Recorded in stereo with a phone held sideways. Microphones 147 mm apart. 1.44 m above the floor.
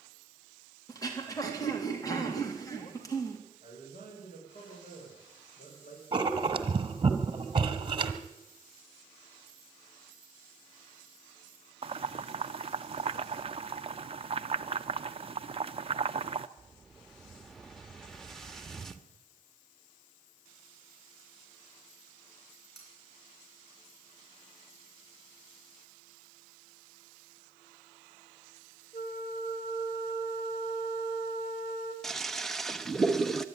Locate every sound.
0.9 s throat clearing: 25° left (ahead or behind), 3.5 m
3.6 s a man speaking: 85° left, 6.5 m
6.1 s writing: 35° right (ahead or behind), 1.4 m
11.8 s boiling: 40° right (ahead or behind), 0.8 m
16.6 s an explosion: 5° left (ahead or behind), 1.1 m
22.8 s cutlery clinking: 45° left (ahead or behind), 7.5 m
28.9 s a flute: 70° left (ahead or behind), 3.5 m
32.0 s a toilet flushing: centre (ahead or behind), 0.9 m